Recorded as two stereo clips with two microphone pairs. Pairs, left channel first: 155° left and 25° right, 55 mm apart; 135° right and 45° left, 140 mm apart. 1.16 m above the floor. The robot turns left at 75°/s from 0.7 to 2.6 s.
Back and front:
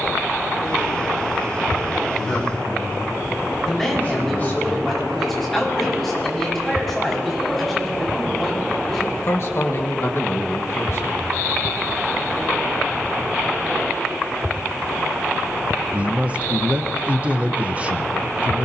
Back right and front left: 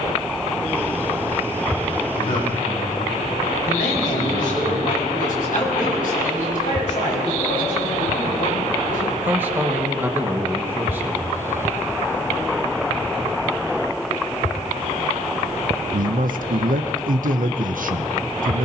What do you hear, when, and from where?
2.1 s a man speaking: 110° right, 4.5 m; by 4.6 s 145° right, 4.5 m
3.6 s a man speaking: 120° right, 5 m
9.2 s a man speaking: 120° left, 1.6 m
15.9 s a man speaking: 40° left, 0.7 m